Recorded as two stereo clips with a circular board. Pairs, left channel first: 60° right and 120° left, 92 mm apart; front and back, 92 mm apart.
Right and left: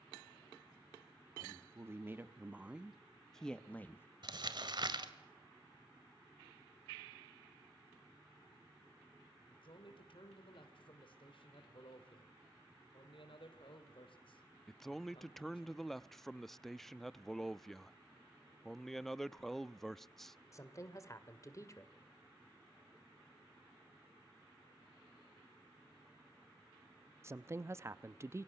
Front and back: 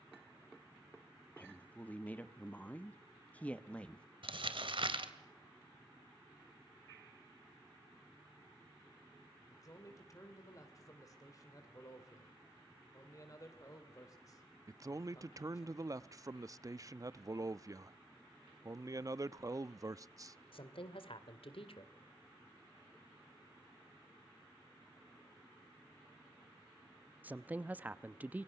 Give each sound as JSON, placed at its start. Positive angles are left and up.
{"t": 1.4, "sound": "a woman speaking", "azimuth_deg": 70, "distance_m": 1.7}
{"t": 4.2, "sound": "crumpling", "azimuth_deg": 155, "distance_m": 2.0}
{"t": 9.5, "sound": "a man speaking", "azimuth_deg": -50, "distance_m": 3.0}
{"t": 14.7, "sound": "a man speaking", "azimuth_deg": -145, "distance_m": 0.6}
{"t": 20.5, "sound": "a woman speaking", "azimuth_deg": -5, "distance_m": 2.0}
{"t": 27.2, "sound": "a woman speaking", "azimuth_deg": 125, "distance_m": 0.6}